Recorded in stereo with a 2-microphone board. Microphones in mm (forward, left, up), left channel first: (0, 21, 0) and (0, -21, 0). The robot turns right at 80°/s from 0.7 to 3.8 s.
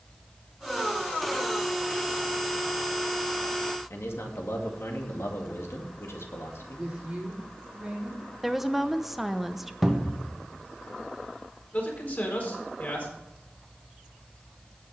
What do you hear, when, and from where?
3.9 s a man speaking: 85° left, 2.5 m
6.8 s a woman speaking: 25° right (ahead or behind), 7 m
8.4 s a woman speaking: 5° right (ahead or behind), 0.8 m
9.8 s a cupboard door: centre (ahead or behind), 1.2 m
11.7 s a man speaking: 45° left (ahead or behind), 4 m